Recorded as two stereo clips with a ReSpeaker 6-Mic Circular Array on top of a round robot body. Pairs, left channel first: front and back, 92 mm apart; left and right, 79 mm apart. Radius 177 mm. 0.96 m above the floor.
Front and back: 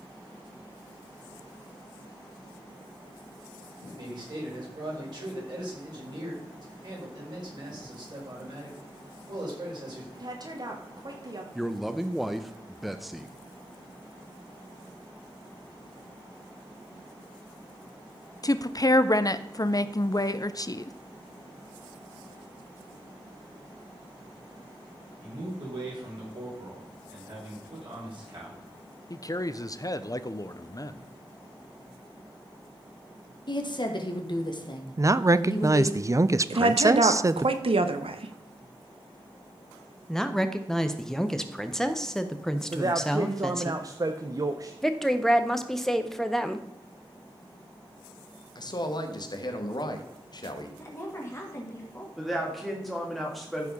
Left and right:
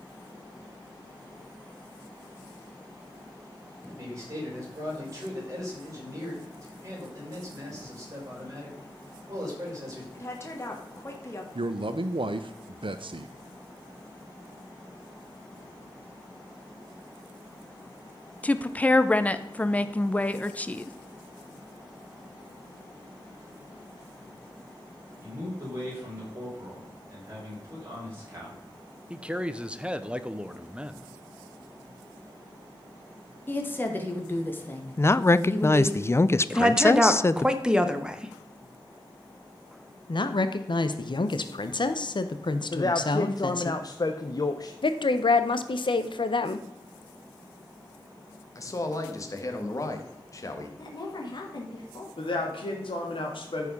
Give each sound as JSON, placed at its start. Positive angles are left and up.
{"t": 3.9, "sound": "a man speaking", "azimuth_deg": -140, "distance_m": 5.0}
{"t": 10.2, "sound": "a woman speaking", "azimuth_deg": 145, "distance_m": 1.6}
{"t": 11.6, "sound": "a man speaking", "azimuth_deg": -90, "distance_m": 0.6}
{"t": 18.4, "sound": "a woman speaking", "azimuth_deg": 25, "distance_m": 0.8}
{"t": 25.2, "sound": "a man speaking", "azimuth_deg": -150, "distance_m": 5.0}
{"t": 29.1, "sound": "a man speaking", "azimuth_deg": -20, "distance_m": 0.8}
{"t": 33.5, "sound": "a woman speaking", "azimuth_deg": 25, "distance_m": 1.9}
{"t": 35.0, "sound": "a woman speaking", "azimuth_deg": 140, "distance_m": 0.6}
{"t": 36.5, "sound": "a woman speaking", "azimuth_deg": -170, "distance_m": 0.9}
{"t": 40.1, "sound": "a woman speaking", "azimuth_deg": 85, "distance_m": 0.9}
{"t": 42.7, "sound": "a man speaking", "azimuth_deg": 130, "distance_m": 0.7}
{"t": 44.8, "sound": "a woman speaking", "azimuth_deg": 85, "distance_m": 0.9}
{"t": 48.5, "sound": "a man speaking", "azimuth_deg": 40, "distance_m": 1.4}
{"t": 50.8, "sound": "a woman speaking", "azimuth_deg": 60, "distance_m": 2.0}
{"t": 52.2, "sound": "a man speaking", "azimuth_deg": 90, "distance_m": 2.5}